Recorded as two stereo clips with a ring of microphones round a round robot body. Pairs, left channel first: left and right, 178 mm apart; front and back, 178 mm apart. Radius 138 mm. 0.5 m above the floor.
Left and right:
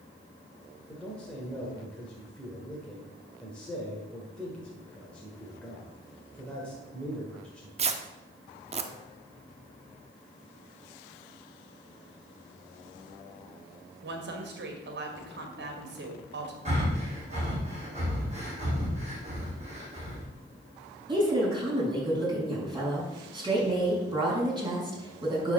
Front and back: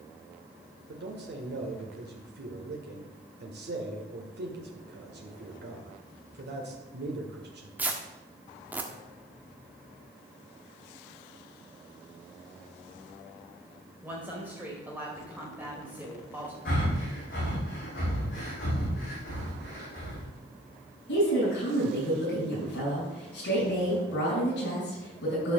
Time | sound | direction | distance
0.9 | a man speaking | 175° left | 1.7 m
7.8 | tearing paper | 105° right | 1.0 m
14.0 | a woman speaking | 100° right | 2 m
16.6 | breathing | 40° right | 5 m
21.1 | a woman speaking | 25° right | 6 m